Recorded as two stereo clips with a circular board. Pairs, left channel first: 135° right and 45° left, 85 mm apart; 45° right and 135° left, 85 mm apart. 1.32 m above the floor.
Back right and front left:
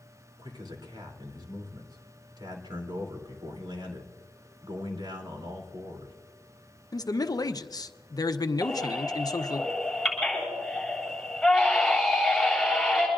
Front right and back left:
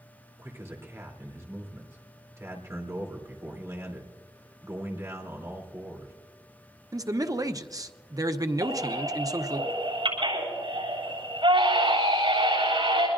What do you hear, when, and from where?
0.4 s a man speaking: 80° left, 3 m
6.9 s a man speaking: straight behind, 0.8 m
8.6 s a baby crying: 135° left, 9 m